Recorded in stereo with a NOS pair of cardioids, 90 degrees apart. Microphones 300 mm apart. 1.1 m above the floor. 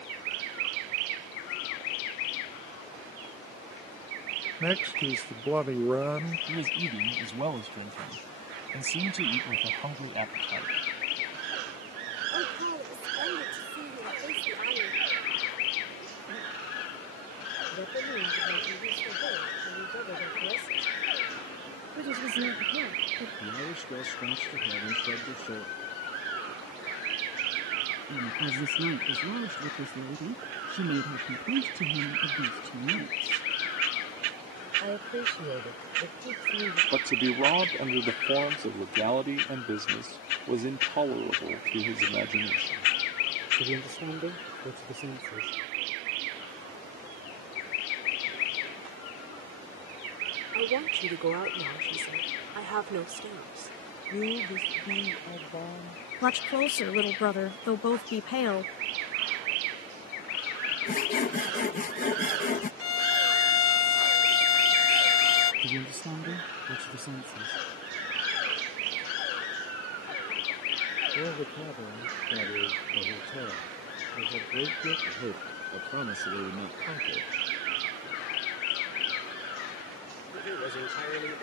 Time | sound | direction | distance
4.6 | a man speaking | 5° right | ?
6.5 | a man speaking | 20° right | ?
12.3 | a woman speaking | 30° right | ?
17.7 | a woman speaking | 35° left | ?
22.0 | a woman speaking | 45° right | ?
23.4 | a man speaking | 20° left | ?
28.1 | a woman speaking | 45° right | ?
34.8 | a woman speaking | 30° right | ?
36.9 | a man speaking | 25° right | ?
43.6 | a man speaking | 30° right | ?
50.5 | a woman speaking | 65° right | ?
54.1 | a woman speaking | 30° left | ?
56.2 | a woman speaking | 55° left | ?
60.9 | sawing | 30° left | ?
62.8 | a violin | 65° left | ?
65.6 | a man speaking | 15° right | ?
71.2 | a man speaking | 20° left | ?
75.1 | a man speaking | 25° right | ?
80.3 | a man speaking | 35° left | ?